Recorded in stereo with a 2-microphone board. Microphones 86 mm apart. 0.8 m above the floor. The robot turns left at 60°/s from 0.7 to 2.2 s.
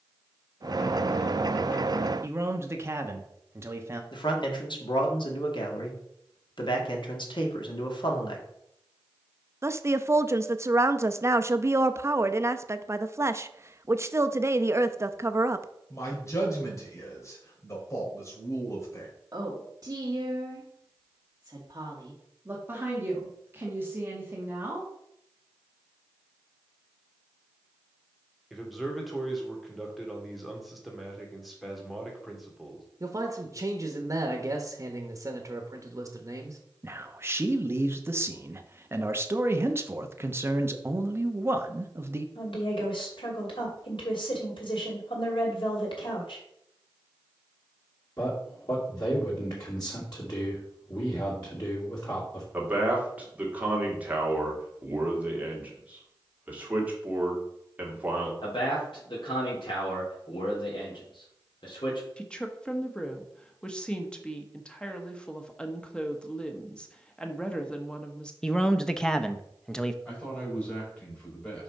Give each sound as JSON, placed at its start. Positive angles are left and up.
{"t": 2.2, "sound": "a man speaking", "side_deg": -30, "distance_m": 1.0}
{"t": 4.1, "sound": "a man speaking", "side_deg": 65, "distance_m": 1.8}
{"t": 9.6, "sound": "a woman speaking", "side_deg": -35, "distance_m": 0.5}
{"t": 15.9, "sound": "a man speaking", "side_deg": 35, "distance_m": 3.5}
{"t": 19.3, "sound": "a woman speaking", "side_deg": -40, "distance_m": 1.6}
{"t": 22.4, "sound": "a woman speaking", "side_deg": -25, "distance_m": 1.7}
{"t": 28.5, "sound": "a man speaking", "side_deg": 0, "distance_m": 2.0}
{"t": 33.0, "sound": "a man speaking", "side_deg": -40, "distance_m": 1.0}
{"t": 36.8, "sound": "a man speaking", "side_deg": -30, "distance_m": 0.8}
{"t": 42.4, "sound": "a woman speaking", "side_deg": 75, "distance_m": 3.0}
{"t": 48.2, "sound": "a man speaking", "side_deg": 50, "distance_m": 2.5}
{"t": 52.5, "sound": "a man speaking", "side_deg": -15, "distance_m": 2.5}
{"t": 58.4, "sound": "a man speaking", "side_deg": 65, "distance_m": 3.0}
{"t": 62.2, "sound": "a woman speaking", "side_deg": 10, "distance_m": 1.0}
{"t": 68.4, "sound": "a man speaking", "side_deg": 10, "distance_m": 0.6}
{"t": 70.0, "sound": "a man speaking", "side_deg": 15, "distance_m": 4.0}